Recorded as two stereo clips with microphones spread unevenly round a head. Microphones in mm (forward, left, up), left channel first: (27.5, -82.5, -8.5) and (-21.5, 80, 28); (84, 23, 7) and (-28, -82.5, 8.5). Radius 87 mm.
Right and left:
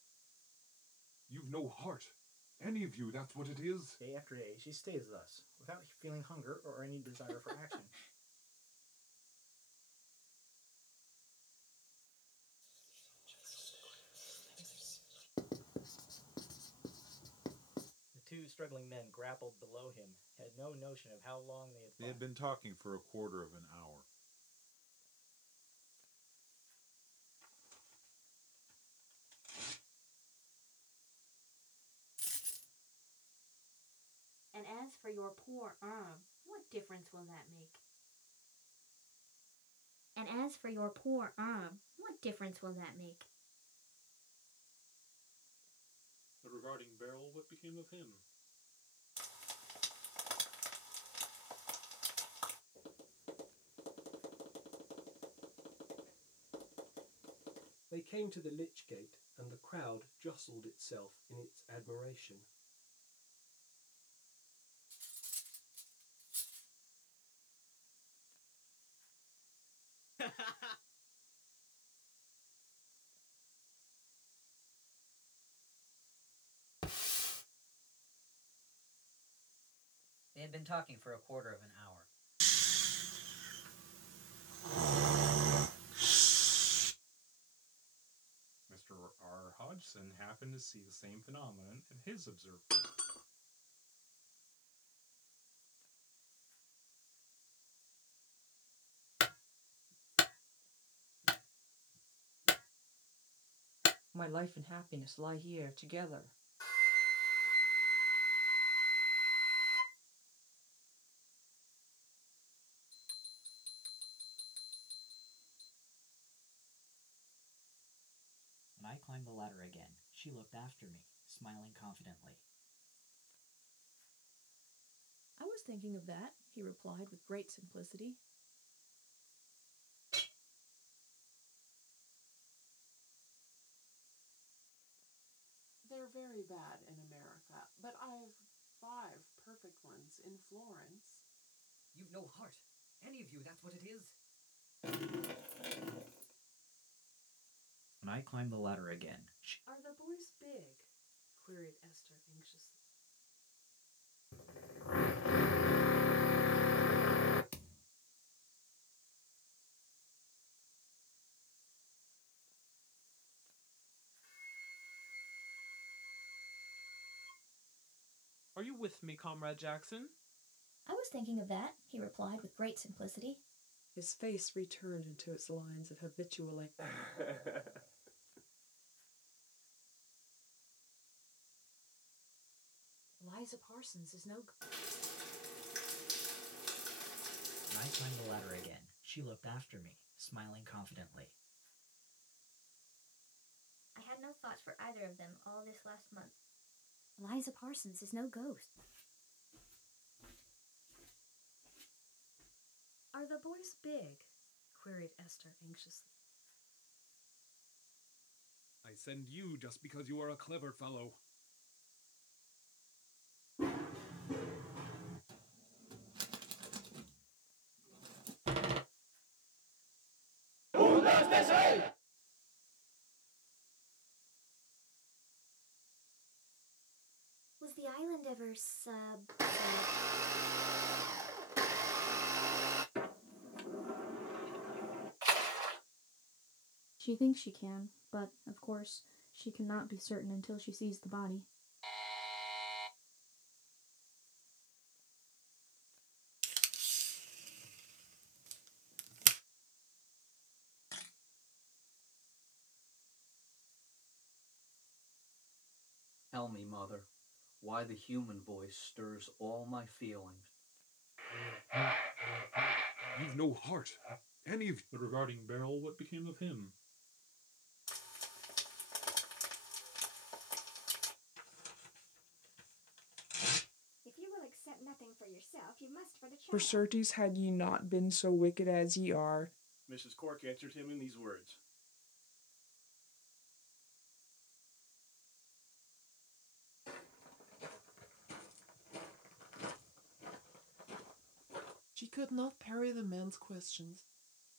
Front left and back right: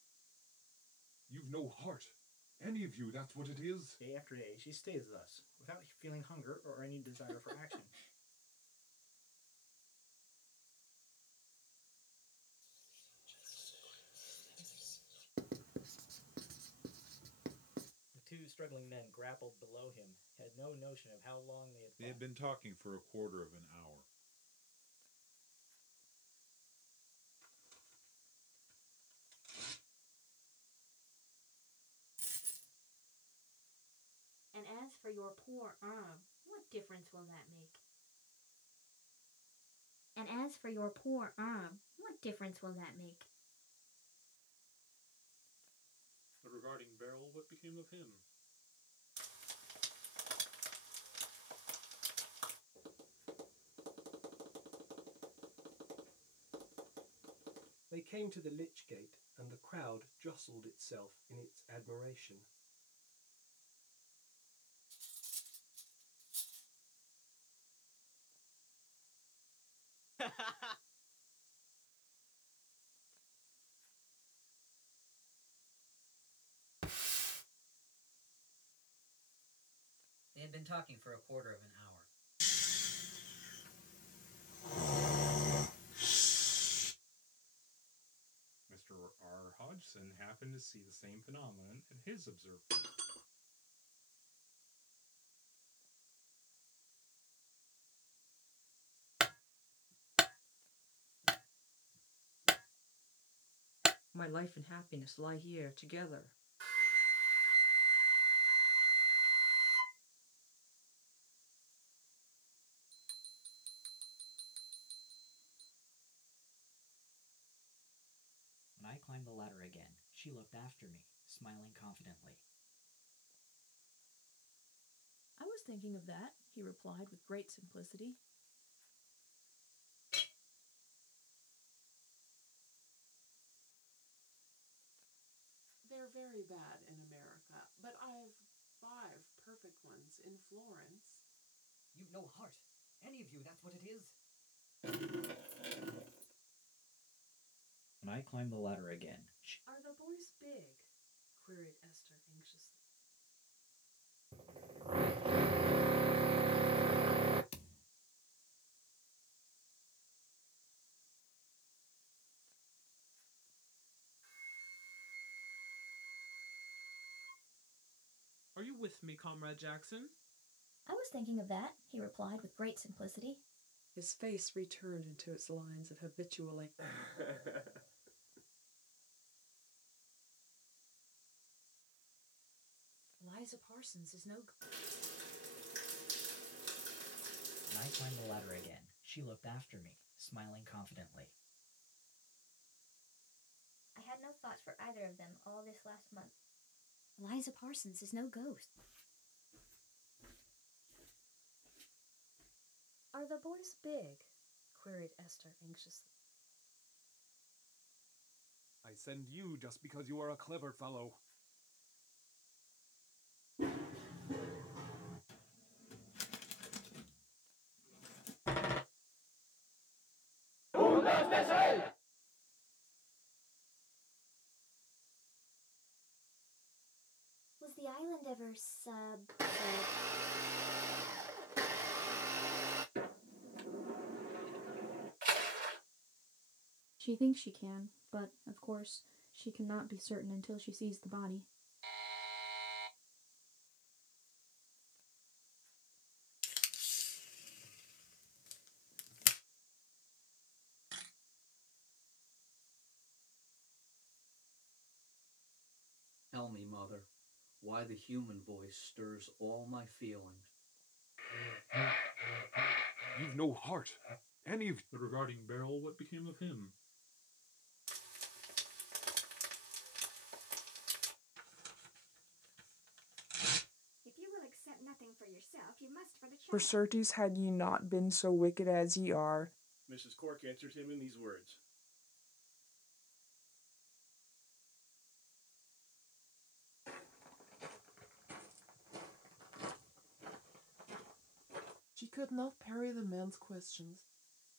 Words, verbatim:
You've no heart. Any of you, that's what it is. Day after day, she stays thus, without feeling hunger or any desire for action. The two struggling men grappled below him, had no notion of how long they had fought. They had been talking for a quarter of an hour. And as for your poor arm, what difference will that make? And as for your poor arm, what difference will that make? But regarding Beryl, what became of him? They came to the Lich Gate, and the crowd jostled itself in its admiration. They had been talking for a quarter of an hour. Mister R. Hodgson happened to see the same phenomenon at his observatory. My life and happiness lie here, together. When I climbed the ladder again, she looked after me, smiling confidently. I was thinking of that, he replied with great simplicity. They're very bad in America, but I've five perfect ones in Florence. You've no heart. Any of you, that's what it is. When I climbed the ladder again... She... Are the boys big? Queried Esther anxiously. Are you with me, Comrade Jackson? I was thinking of that, he replied with great simplicity. His face returned into its lines of habitual... Eliza Parsons is no... When I climbed the ladder again, she looked after me, smiling confidently. I had no thoughts for either of them all this last month. Eliza Parsons is no ghost. Are the boys big? Queried Esther anxiously. I send you just because you are a clever fellow. Was the island ever sub... sub... She thinks she can, but, of course, she cannot be certain until she sees the body. Tell me, Mother, why the human voice stirs all my feelings. You've no heart. Any of... But regarding Beryl, what became of him? If you will accept nothing for yourself, you must for the child. For certes, had ye not been so wicked as ye are. Missus Cork answered him in these words. She could not parry the man's questions.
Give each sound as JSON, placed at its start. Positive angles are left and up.
{"t": 1.3, "sound": "a man speaking", "azimuth_deg": 180, "distance_m": 2.0}
{"t": 4.0, "sound": "a man speaking", "azimuth_deg": 35, "distance_m": 1.1}
{"t": 7.0, "sound": "a giggle", "azimuth_deg": 180, "distance_m": 1.6}
{"t": 12.6, "sound": "whispering", "azimuth_deg": 20, "distance_m": 1.2}
{"t": 15.4, "sound": "writing", "azimuth_deg": -145, "distance_m": 0.6}
{"t": 18.1, "sound": "a man speaking", "azimuth_deg": 15, "distance_m": 1.2}
{"t": 22.0, "sound": "a man speaking", "azimuth_deg": 170, "distance_m": 0.7}
{"t": 27.4, "sound": "tearing paper", "azimuth_deg": -175, "distance_m": 2.5}
{"t": 32.2, "sound": "a dropped coin", "azimuth_deg": 170, "distance_m": 1.0}
{"t": 34.5, "sound": "a woman speaking", "azimuth_deg": -175, "distance_m": 2.5}
{"t": 40.2, "sound": "a woman speaking", "azimuth_deg": 80, "distance_m": 1.1}
{"t": 46.4, "sound": "a man speaking", "azimuth_deg": -135, "distance_m": 2.0}
{"t": 49.2, "sound": "frying", "azimuth_deg": -170, "distance_m": 2.5}
{"t": 52.8, "sound": "tapping", "azimuth_deg": -130, "distance_m": 2.0}
{"t": 57.9, "sound": "a man speaking", "azimuth_deg": -130, "distance_m": 1.6}
{"t": 64.9, "sound": "cutlery clinking", "azimuth_deg": 175, "distance_m": 1.6}
{"t": 70.2, "sound": "laughter", "azimuth_deg": -40, "distance_m": 0.7}
{"t": 76.8, "sound": "a hiss", "azimuth_deg": -140, "distance_m": 2.0}
{"t": 80.3, "sound": "a man speaking", "azimuth_deg": -170, "distance_m": 2.5}
{"t": 82.4, "sound": "snoring", "azimuth_deg": 90, "distance_m": 0.6}
{"t": 88.7, "sound": "a man speaking", "azimuth_deg": 170, "distance_m": 1.8}
{"t": 92.7, "sound": "breaking glass", "azimuth_deg": -165, "distance_m": 2.5}
{"t": 99.2, "sound": "a clunk", "azimuth_deg": -50, "distance_m": 0.9}
{"t": 104.1, "sound": "a woman speaking", "azimuth_deg": 40, "distance_m": 1.2}
{"t": 106.6, "sound": "a flute", "azimuth_deg": -145, "distance_m": 1.7}
{"t": 112.9, "sound": "a bell", "azimuth_deg": -125, "distance_m": 2.0}
{"t": 118.8, "sound": "a man speaking", "azimuth_deg": 10, "distance_m": 1.4}
{"t": 125.4, "sound": "a woman speaking", "azimuth_deg": 65, "distance_m": 0.7}
{"t": 130.1, "sound": "a clink", "azimuth_deg": 45, "distance_m": 1.1}
{"t": 135.8, "sound": "a woman speaking", "azimuth_deg": -145, "distance_m": 1.9}
{"t": 141.9, "sound": "a man speaking", "azimuth_deg": 95, "distance_m": 1.6}
{"t": 144.8, "sound": "dripping", "azimuth_deg": -165, "distance_m": 2.0}
{"t": 148.0, "sound": "a man speaking", "azimuth_deg": 100, "distance_m": 0.8}
{"t": 149.7, "sound": "a woman speaking", "azimuth_deg": -130, "distance_m": 2.0}
{"t": 154.3, "sound": "a drill", "azimuth_deg": -80, "distance_m": 0.8}
{"t": 157.5, "sound": "a thud", "azimuth_deg": 15, "distance_m": 1.2}
{"t": 164.2, "sound": "a flute", "azimuth_deg": -125, "distance_m": 2.5}
{"t": 168.6, "sound": "a woman speaking", "azimuth_deg": -170, "distance_m": 0.9}
{"t": 170.9, "sound": "a woman speaking", "azimuth_deg": 160, "distance_m": 1.6}
{"t": 174.0, "sound": "a woman speaking", "azimuth_deg": -125, "distance_m": 0.8}
{"t": 176.8, "sound": "laughter", "azimuth_deg": -160, "distance_m": 1.9}
{"t": 183.2, "sound": "a woman speaking", "azimuth_deg": -145, "distance_m": 2.0}
{"t": 184.6, "sound": "dripping", "azimuth_deg": -165, "distance_m": 2.0}
{"t": 187.7, "sound": "a man speaking", "azimuth_deg": 90, "distance_m": 1.6}
{"t": 193.9, "sound": "a woman speaking", "azimuth_deg": 95, "distance_m": 1.5}
{"t": 197.2, "sound": "a woman speaking", "azimuth_deg": 5, "distance_m": 0.8}
{"t": 198.8, "sound": "footsteps", "azimuth_deg": 130, "distance_m": 1.7}
{"t": 203.1, "sound": "a woman speaking", "azimuth_deg": -75, "distance_m": 0.8}
{"t": 208.8, "sound": "a man speaking", "azimuth_deg": -80, "distance_m": 0.5}
{"t": 213.6, "sound": "running footsteps", "azimuth_deg": -165, "distance_m": 2.5}
{"t": 215.3, "sound": "a cupboard door", "azimuth_deg": 75, "distance_m": 0.8}
{"t": 218.5, "sound": "a door slam", "azimuth_deg": 115, "distance_m": 0.9}
{"t": 220.7, "sound": "a shout", "azimuth_deg": 125, "distance_m": 0.6}
{"t": 227.6, "sound": "a woman speaking", "azimuth_deg": 115, "distance_m": 1.2}
{"t": 229.3, "sound": "a blender", "azimuth_deg": 155, "distance_m": 0.5}
{"t": 232.9, "sound": "a sliding door", "azimuth_deg": -175, "distance_m": 1.8}
{"t": 235.2, "sound": "a splash", "azimuth_deg": 175, "distance_m": 1.8}
{"t": 237.0, "sound": "a woman speaking", "azimuth_deg": -145, "distance_m": 0.5}
{"t": 241.8, "sound": "a buzzer", "azimuth_deg": -165, "distance_m": 0.6}
{"t": 246.4, "sound": "tape being pulled", "azimuth_deg": 80, "distance_m": 0.5}
{"t": 250.9, "sound": "a camera shutter", "azimuth_deg": -150, "distance_m": 1.5}
{"t": 256.3, "sound": "a man speaking", "azimuth_deg": -170, "distance_m": 2.0}
{"t": 261.2, "sound": "breathing", "azimuth_deg": 25, "distance_m": 1.0}
{"t": 263.1, "sound": "a man speaking", "azimuth_deg": -35, "distance_m": 0.6}
{"t": 264.9, "sound": "a man speaking", "azimuth_deg": 65, "distance_m": 1.0}
{"t": 267.9, "sound": "frying", "azimuth_deg": -145, "distance_m": 2.5}
{"t": 271.4, "sound": "tearing paper", "azimuth_deg": -125, "distance_m": 1.6}
{"t": 274.1, "sound": "a woman speaking", "azimuth_deg": -135, "distance_m": 1.3}
{"t": 276.5, "sound": "a woman speaking", "azimuth_deg": -30, "distance_m": 0.5}
{"t": 279.9, "sound": "a man speaking", "azimuth_deg": -165, "distance_m": 2.0}
{"t": 286.9, "sound": "footsteps", "azimuth_deg": -15, "distance_m": 1.7}
{"t": 292.0, "sound": "a woman speaking", "azimuth_deg": 150, "distance_m": 1.0}